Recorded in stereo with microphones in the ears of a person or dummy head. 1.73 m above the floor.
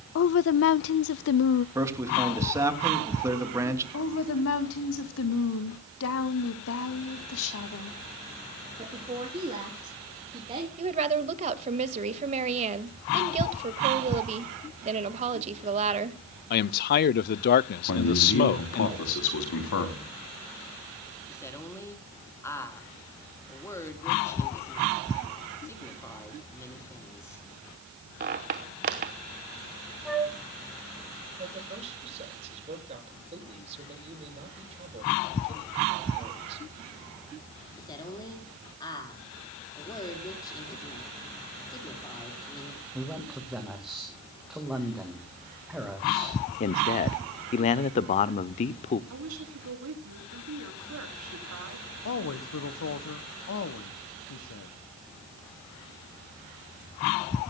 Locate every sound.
0.1 s a woman speaking: 75° left (ahead or behind), 0.5 m
1.8 s a man speaking: 15° right (ahead or behind), 3 m
3.9 s a woman speaking: 80° left, 2 m
8.8 s a woman speaking: 30° right (ahead or behind), 3.5 m
10.8 s a woman speaking: 40° right (ahead or behind), 1.7 m
16.5 s a man speaking: 60° left (ahead or behind), 0.5 m
17.9 s a man speaking: 80° left, 3 m
21.3 s a woman speaking: 20° left (ahead or behind), 3.5 m
28.2 s a squeak: 30° right (ahead or behind), 0.8 m
30.1 s a flute: centre (ahead or behind), 3 m
31.4 s a man speaking: 35° right (ahead or behind), 7.5 m
37.8 s a woman speaking: 25° left (ahead or behind), 4.5 m
42.9 s a man speaking: 5° right (ahead or behind), 1.7 m
46.6 s a man speaking: 30° left (ahead or behind), 0.7 m
49.1 s a woman speaking: 80° right, 3.5 m
52.0 s a man speaking: 65° left (ahead or behind), 1.3 m